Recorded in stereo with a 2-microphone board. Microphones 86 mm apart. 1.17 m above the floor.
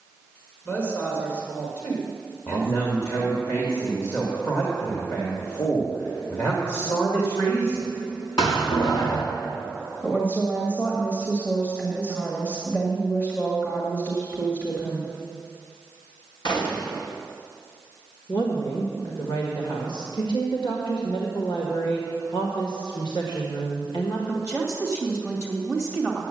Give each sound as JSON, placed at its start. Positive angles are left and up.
{"t": 0.7, "sound": "a woman speaking", "side_deg": 25, "distance_m": 4.0}
{"t": 2.5, "sound": "a man speaking", "side_deg": 35, "distance_m": 2.0}
{"t": 8.4, "sound": "a door slam", "side_deg": 80, "distance_m": 1.8}
{"t": 10.0, "sound": "a woman speaking", "side_deg": 25, "distance_m": 1.8}
{"t": 16.4, "sound": "a gunshot", "side_deg": 75, "distance_m": 2.5}
{"t": 18.3, "sound": "a woman speaking", "side_deg": 70, "distance_m": 1.7}
{"t": 24.3, "sound": "a woman speaking", "side_deg": 30, "distance_m": 2.5}